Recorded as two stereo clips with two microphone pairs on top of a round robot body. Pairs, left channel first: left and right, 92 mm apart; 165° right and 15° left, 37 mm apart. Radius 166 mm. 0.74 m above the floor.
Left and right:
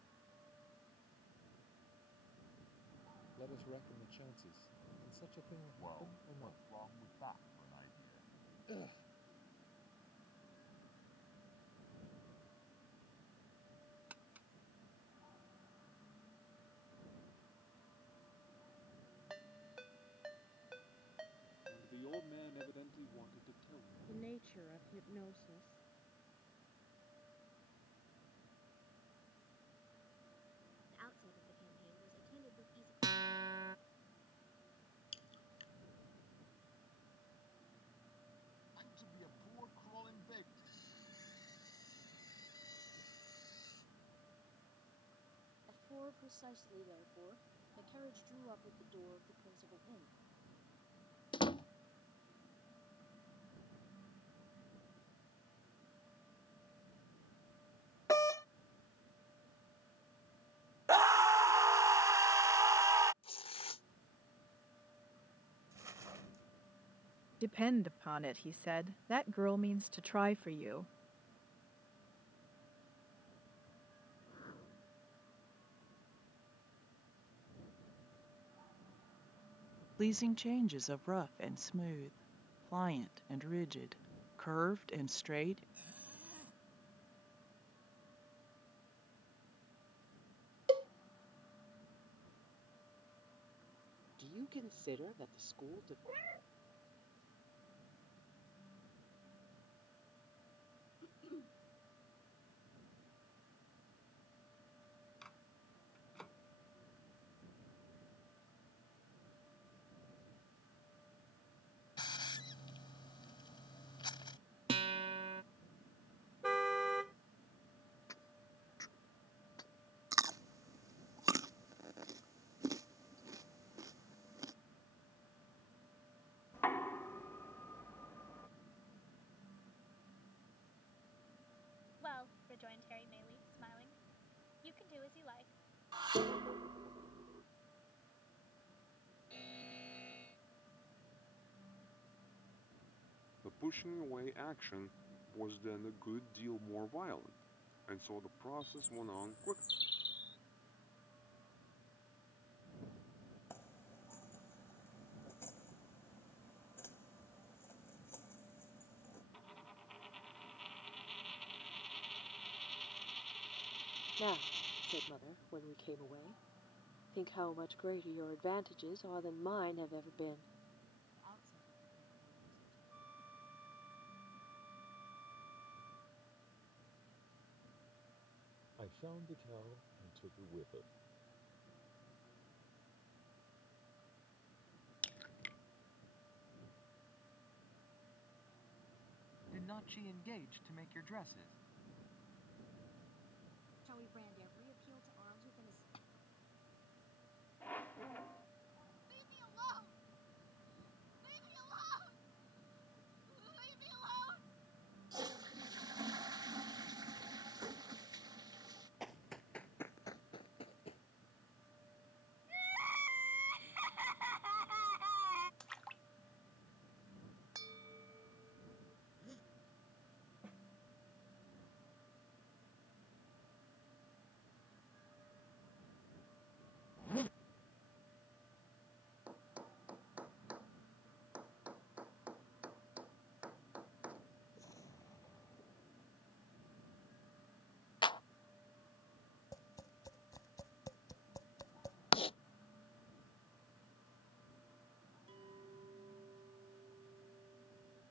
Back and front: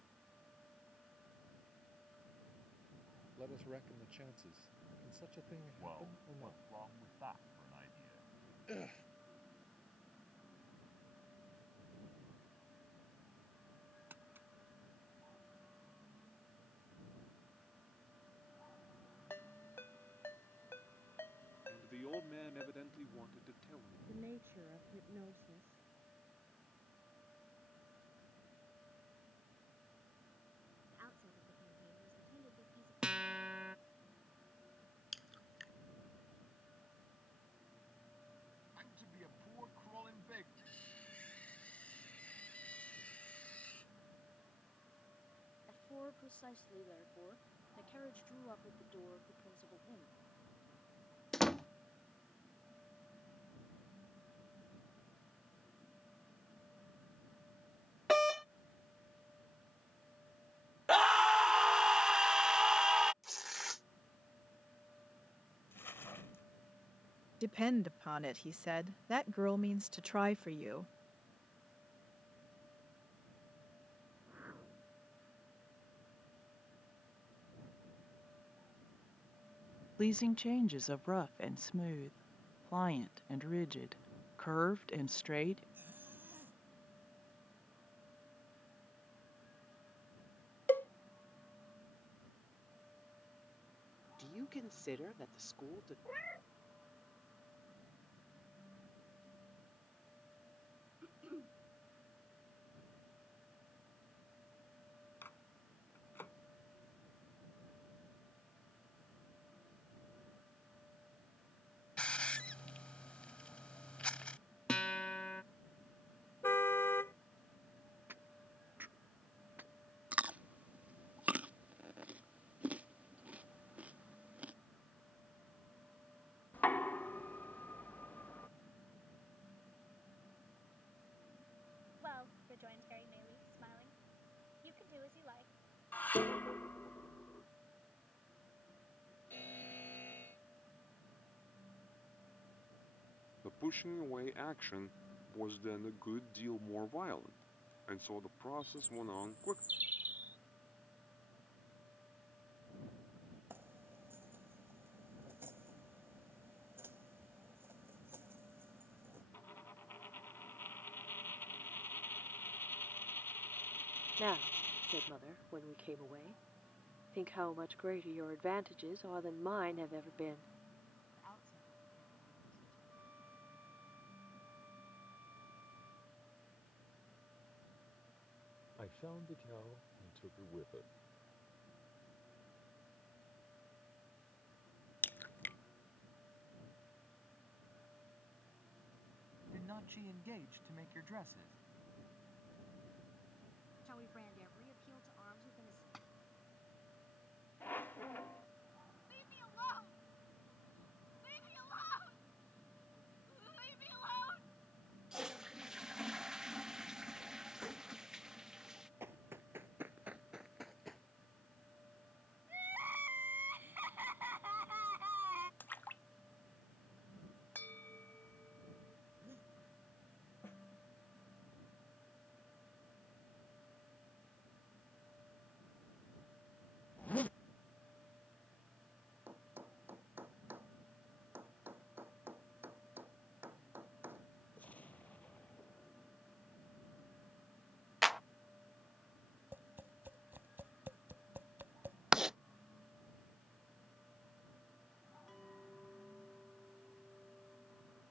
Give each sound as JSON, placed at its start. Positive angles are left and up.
{"t": 3.4, "sound": "a man speaking", "azimuth_deg": 75}
{"t": 5.8, "sound": "a man speaking", "azimuth_deg": 50}
{"t": 8.7, "sound": "a gasp", "azimuth_deg": 130}
{"t": 14.1, "sound": "crumpling", "azimuth_deg": -15}
{"t": 19.3, "sound": "a ringtone", "azimuth_deg": -170}
{"t": 21.7, "sound": "a man speaking", "azimuth_deg": 115}
{"t": 24.1, "sound": "a woman speaking", "azimuth_deg": 15}
{"t": 30.9, "sound": "a woman speaking", "azimuth_deg": -15}
{"t": 33.0, "sound": "a guitar", "azimuth_deg": -50}
{"t": 35.1, "sound": "a crack", "azimuth_deg": 100}
{"t": 38.8, "sound": "a man speaking", "azimuth_deg": 60}
{"t": 40.6, "sound": "cutlery clinking", "azimuth_deg": 140}
{"t": 45.7, "sound": "a woman speaking", "azimuth_deg": -115}
{"t": 51.3, "sound": "a door slam", "azimuth_deg": 115}
{"t": 58.1, "sound": "a doorbell", "azimuth_deg": 100}
{"t": 60.9, "sound": "a scream", "azimuth_deg": -55}
{"t": 63.2, "sound": "tearing paper", "azimuth_deg": 95}
{"t": 65.7, "sound": "crumpling", "azimuth_deg": -150}
{"t": 67.4, "sound": "a woman speaking", "azimuth_deg": -40}
{"t": 74.1, "sound": "a whoosh", "azimuth_deg": 55}
{"t": 80.0, "sound": "a woman speaking", "azimuth_deg": -165}
{"t": 85.7, "sound": "a zipper", "azimuth_deg": -15}
{"t": 90.7, "sound": "a cowbell", "azimuth_deg": -125}
{"t": 94.2, "sound": "a woman speaking", "azimuth_deg": -80}
{"t": 96.0, "sound": "a cat meowing", "azimuth_deg": -90}
{"t": 101.0, "sound": "throat clearing", "azimuth_deg": 70}
{"t": 105.2, "sound": "a microwave", "azimuth_deg": 175}
{"t": 112.0, "sound": "a hiss", "azimuth_deg": 135}
{"t": 114.7, "sound": "a guitar", "azimuth_deg": -100}
{"t": 116.4, "sound": "a car horn", "azimuth_deg": -175}
{"t": 118.1, "sound": "footsteps", "azimuth_deg": 40}
{"t": 120.1, "sound": "chewing", "azimuth_deg": -35}
{"t": 126.5, "sound": "knocking", "azimuth_deg": 160}
{"t": 132.0, "sound": "a woman speaking", "azimuth_deg": 15}
{"t": 135.9, "sound": "dishes clattering", "azimuth_deg": -125}
{"t": 139.3, "sound": "a buzzer", "azimuth_deg": 170}
{"t": 143.4, "sound": "a man speaking", "azimuth_deg": 160}
{"t": 148.6, "sound": "a bird", "azimuth_deg": 55}
{"t": 153.5, "sound": "keys jangling", "azimuth_deg": 25}
{"t": 159.3, "sound": "a dropped coin", "azimuth_deg": 180}
{"t": 164.2, "sound": "a woman speaking", "azimuth_deg": 60}
{"t": 171.2, "sound": "a woman speaking", "azimuth_deg": -105}
{"t": 172.9, "sound": "a flute", "azimuth_deg": -15}
{"t": 178.8, "sound": "a man speaking", "azimuth_deg": -105}
{"t": 185.0, "sound": "a crack", "azimuth_deg": 165}
{"t": 189.5, "sound": "a man speaking", "azimuth_deg": 20}
{"t": 193.8, "sound": "a woman speaking", "azimuth_deg": -95}
{"t": 195.9, "sound": "a splash", "azimuth_deg": 100}
{"t": 197.6, "sound": "a squeak", "azimuth_deg": 165}
{"t": 199.1, "sound": "a shout", "azimuth_deg": -135}
{"t": 205.1, "sound": "a toilet flushing", "azimuth_deg": -60}
{"t": 209.0, "sound": "running footsteps", "azimuth_deg": 0}
{"t": 212.5, "sound": "crying", "azimuth_deg": -20}
{"t": 215.6, "sound": "a splash", "azimuth_deg": 175}
{"t": 217.6, "sound": "a bell", "azimuth_deg": -140}
{"t": 219.1, "sound": "a zipper", "azimuth_deg": 5}
{"t": 220.4, "sound": "a snare drum", "azimuth_deg": -165}
{"t": 226.9, "sound": "a zipper", "azimuth_deg": 165}
{"t": 229.3, "sound": "a thud", "azimuth_deg": -15}
{"t": 234.6, "sound": "an explosion", "azimuth_deg": 145}
{"t": 238.0, "sound": "a clap", "azimuth_deg": 105}
{"t": 239.5, "sound": "tapping", "azimuth_deg": 40}
{"t": 242.1, "sound": "writing", "azimuth_deg": 90}
{"t": 245.3, "sound": "a clink", "azimuth_deg": -75}